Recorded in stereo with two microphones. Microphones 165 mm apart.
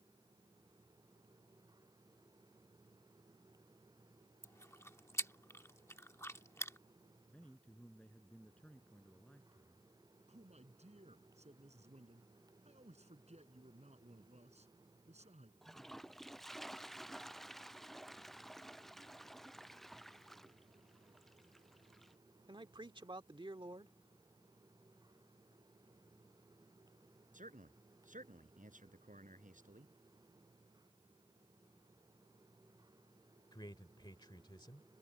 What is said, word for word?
Many to whom they had been the turning point of a lifetime. "Oh, my dear," said Missus Wyndham, "I always forget you are not one of us. Besides..." Can I preach about the dear Lord? Certainly, certainly, answered the coroner hastily. Created patriotism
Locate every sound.
4.4 s chewing: 15° left (ahead or behind)
7.3 s a man speaking: 10° left (ahead or behind)
10.3 s a man speaking: 40° right (ahead or behind)
15.6 s a toilet flushing: centre (ahead or behind)
22.5 s a man speaking: 30° right (ahead or behind)
27.3 s a man speaking: 55° right (ahead or behind)
33.5 s a man speaking: 25° left (ahead or behind)